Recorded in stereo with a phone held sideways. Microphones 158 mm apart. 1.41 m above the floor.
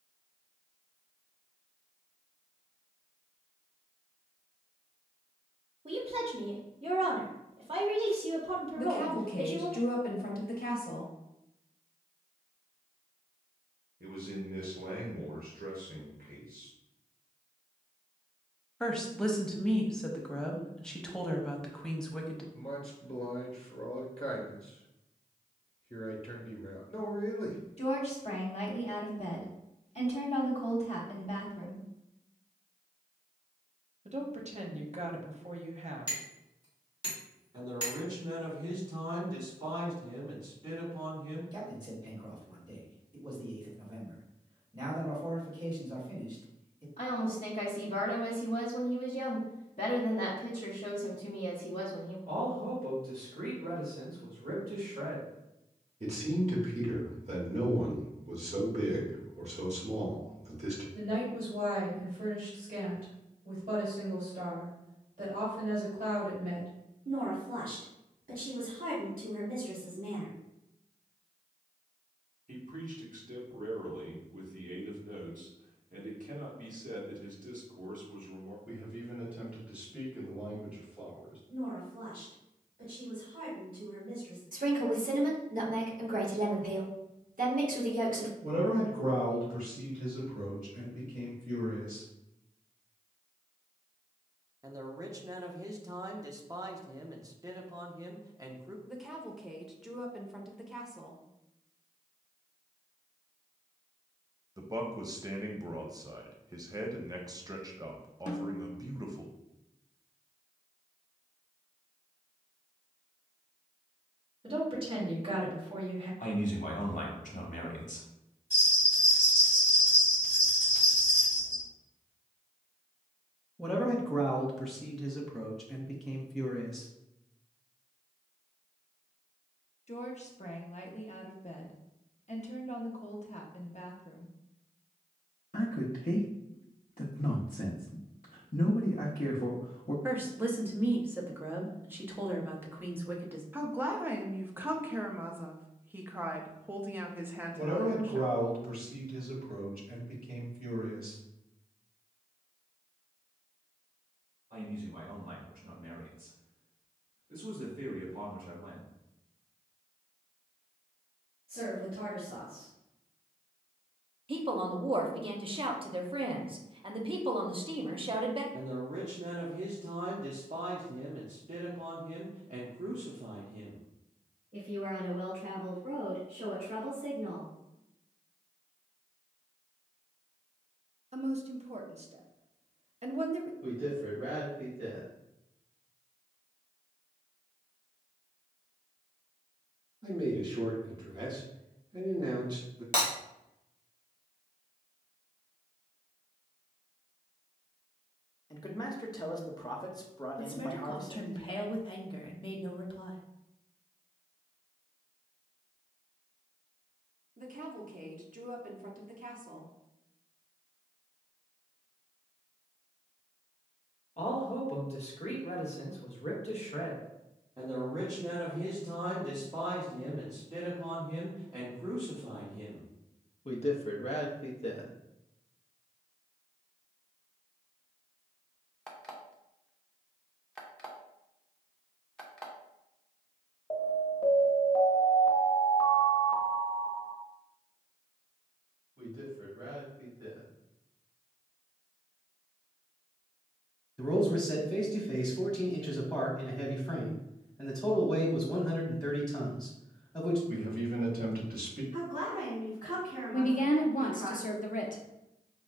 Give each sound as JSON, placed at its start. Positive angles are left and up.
{"t": 5.8, "sound": "a woman speaking", "side_deg": -40, "distance_m": 1.2}
{"t": 8.8, "sound": "a woman speaking", "side_deg": 75, "distance_m": 0.9}
{"t": 14.0, "sound": "a man speaking", "side_deg": -85, "distance_m": 0.8}
{"t": 18.8, "sound": "a woman speaking", "side_deg": 5, "distance_m": 0.7}
{"t": 22.5, "sound": "a man speaking", "side_deg": 40, "distance_m": 0.9}
{"t": 27.8, "sound": "a woman speaking", "side_deg": 45, "distance_m": 1.1}
{"t": 34.0, "sound": "a woman speaking", "side_deg": -50, "distance_m": 0.7}
{"t": 36.1, "sound": "hammering", "side_deg": -30, "distance_m": 1.6}
{"t": 37.5, "sound": "a man speaking", "side_deg": -30, "distance_m": 1.8}
{"t": 41.5, "sound": "a man speaking", "side_deg": -30, "distance_m": 1.4}
{"t": 47.0, "sound": "a woman speaking", "side_deg": 55, "distance_m": 0.8}
{"t": 52.3, "sound": "a man speaking", "side_deg": -70, "distance_m": 1.1}
{"t": 56.0, "sound": "a man speaking", "side_deg": -50, "distance_m": 1.1}
{"t": 60.9, "sound": "a woman speaking", "side_deg": -60, "distance_m": 1.9}
{"t": 67.0, "sound": "a woman speaking", "side_deg": -90, "distance_m": 1.2}
{"t": 72.5, "sound": "a man speaking", "side_deg": -60, "distance_m": 1.2}
{"t": 78.7, "sound": "a man speaking", "side_deg": -10, "distance_m": 1.2}
{"t": 81.5, "sound": "a woman speaking", "side_deg": -70, "distance_m": 1.7}
{"t": 84.5, "sound": "a woman speaking", "side_deg": -65, "distance_m": 1.2}
{"t": 88.4, "sound": "a man speaking", "side_deg": -60, "distance_m": 1.7}
{"t": 94.6, "sound": "a man speaking", "side_deg": -25, "distance_m": 0.6}
{"t": 98.9, "sound": "a woman speaking", "side_deg": 0, "distance_m": 0.5}
{"t": 104.6, "sound": "a man speaking", "side_deg": -25, "distance_m": 0.6}
{"t": 108.3, "sound": "a snare drum", "side_deg": 60, "distance_m": 0.5}
{"t": 114.4, "sound": "a woman speaking", "side_deg": -35, "distance_m": 1.5}
{"t": 116.2, "sound": "a man speaking", "side_deg": 60, "distance_m": 0.9}
{"t": 118.5, "sound": "a bell", "side_deg": -70, "distance_m": 1.9}
{"t": 123.6, "sound": "a man speaking", "side_deg": 0, "distance_m": 0.6}
{"t": 129.9, "sound": "a woman speaking", "side_deg": 50, "distance_m": 0.7}
{"t": 135.5, "sound": "a man speaking", "side_deg": 65, "distance_m": 0.7}
{"t": 140.0, "sound": "a woman speaking", "side_deg": -15, "distance_m": 0.8}
{"t": 143.5, "sound": "a woman speaking", "side_deg": -15, "distance_m": 0.6}
{"t": 147.6, "sound": "a man speaking", "side_deg": -80, "distance_m": 1.9}
{"t": 154.5, "sound": "a man speaking", "side_deg": -65, "distance_m": 1.9}
{"t": 161.5, "sound": "a woman speaking", "side_deg": -75, "distance_m": 1.7}
{"t": 164.3, "sound": "a woman speaking", "side_deg": -35, "distance_m": 0.6}
{"t": 168.5, "sound": "a man speaking", "side_deg": -55, "distance_m": 0.5}
{"t": 174.5, "sound": "a woman speaking", "side_deg": -60, "distance_m": 2.0}
{"t": 181.1, "sound": "a woman speaking", "side_deg": -45, "distance_m": 0.6}
{"t": 183.6, "sound": "a man speaking", "side_deg": -70, "distance_m": 1.9}
{"t": 190.0, "sound": "a man speaking", "side_deg": -30, "distance_m": 0.9}
{"t": 192.9, "sound": "breaking glass", "side_deg": -65, "distance_m": 1.1}
{"t": 198.5, "sound": "a man speaking", "side_deg": 25, "distance_m": 0.7}
{"t": 200.4, "sound": "a woman speaking", "side_deg": 35, "distance_m": 0.7}
{"t": 207.4, "sound": "a woman speaking", "side_deg": -60, "distance_m": 0.8}
{"t": 214.2, "sound": "a man speaking", "side_deg": 45, "distance_m": 1.0}
{"t": 217.6, "sound": "a man speaking", "side_deg": -25, "distance_m": 1.0}
{"t": 223.4, "sound": "a man speaking", "side_deg": 45, "distance_m": 0.6}
{"t": 228.9, "sound": "an alarm clock", "side_deg": 5, "distance_m": 0.6}
{"t": 233.7, "sound": "an alarm", "side_deg": 30, "distance_m": 1.0}
{"t": 239.0, "sound": "a man speaking", "side_deg": -40, "distance_m": 2.0}
{"t": 244.0, "sound": "a man speaking", "side_deg": 25, "distance_m": 0.9}
{"t": 250.5, "sound": "a man speaking", "side_deg": -80, "distance_m": 1.2}
{"t": 251.9, "sound": "a woman speaking", "side_deg": -55, "distance_m": 1.4}
{"t": 253.3, "sound": "a woman speaking", "side_deg": 60, "distance_m": 0.6}